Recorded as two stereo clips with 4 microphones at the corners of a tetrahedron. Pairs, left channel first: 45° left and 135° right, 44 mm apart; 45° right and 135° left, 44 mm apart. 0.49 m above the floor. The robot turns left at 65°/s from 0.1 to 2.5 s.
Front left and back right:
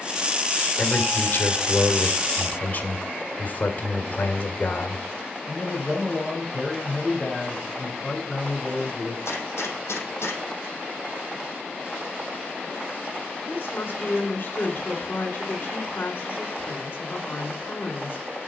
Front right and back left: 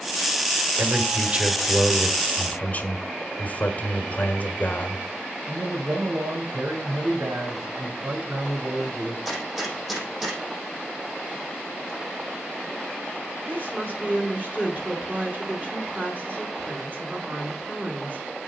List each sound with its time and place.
0.8 s a man speaking: 115° left, 1.5 m; by 5.0 s straight ahead, 1.5 m
5.5 s a man speaking: 120° left, 2.5 m
9.2 s a gunshot: 55° left, 4.5 m
13.5 s a woman speaking: 85° left, 5.5 m